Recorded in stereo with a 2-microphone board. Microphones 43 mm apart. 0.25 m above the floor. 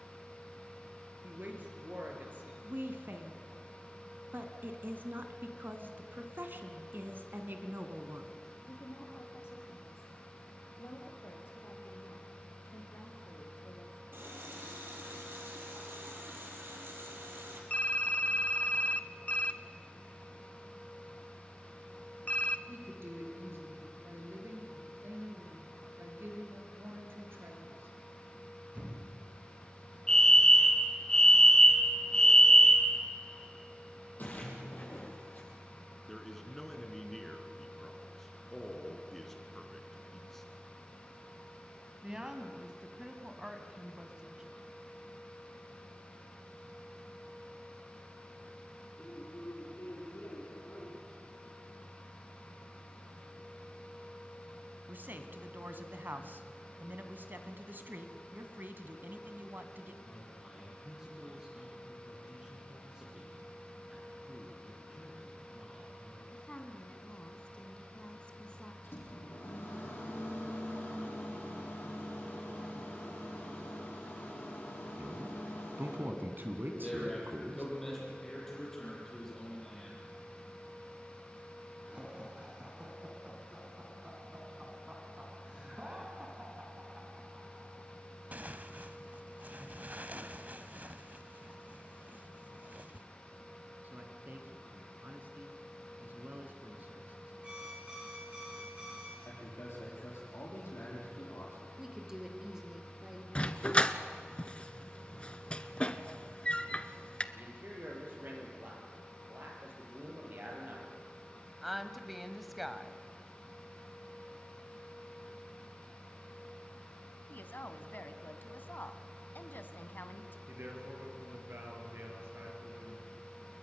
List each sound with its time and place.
1.2 s a woman speaking: 45° right (ahead or behind), 4 m
2.6 s a woman speaking: 50° right (ahead or behind), 2 m
8.7 s a woman speaking: 75° left (ahead or behind), 4 m
14.1 s a running tap: 65° right (ahead or behind), 4.5 m
17.7 s typing on a keyboard: 35° left (ahead or behind), 0.8 m
22.7 s a woman speaking: 65° right (ahead or behind), 5 m
28.8 s a thud: 35° right (ahead or behind), 4 m
30.1 s a fire alarm: 25° left (ahead or behind), 3 m
34.2 s a splash: 45° left (ahead or behind), 6 m
36.1 s a man speaking: 10° left (ahead or behind), 3 m
42.0 s a woman speaking: 20° right (ahead or behind), 1.7 m
49.0 s a man speaking: 60° left (ahead or behind), 3.5 m
54.9 s a man speaking: 50° right (ahead or behind), 1.9 m
60.0 s a man speaking: 20° right (ahead or behind), 4 m
66.3 s a woman speaking: 25° left (ahead or behind), 2 m
68.8 s a microwave: 65° left (ahead or behind), 9.5 m
75.0 s a man speaking: 50° right (ahead or behind), 2.5 m
76.7 s a man speaking: 10° left (ahead or behind), 9.5 m
81.9 s laughter: 25° right (ahead or behind), 2.5 m
88.3 s tearing paper: 40° right (ahead or behind), 0.9 m
93.8 s a man speaking: 45° right (ahead or behind), 3 m
97.4 s an alarm clock: 30° right (ahead or behind), 8 m
99.2 s a man speaking: 80° left, 8.5 m
101.8 s a woman speaking: 15° right (ahead or behind), 3.5 m
103.3 s a dog barking: 30° left (ahead or behind), 1.0 m
107.3 s a man speaking: 50° right (ahead or behind), 6 m
111.6 s a woman speaking: centre (ahead or behind), 1.4 m
117.3 s a woman speaking: 50° left (ahead or behind), 1.4 m
120.5 s a man speaking: 65° right (ahead or behind), 5 m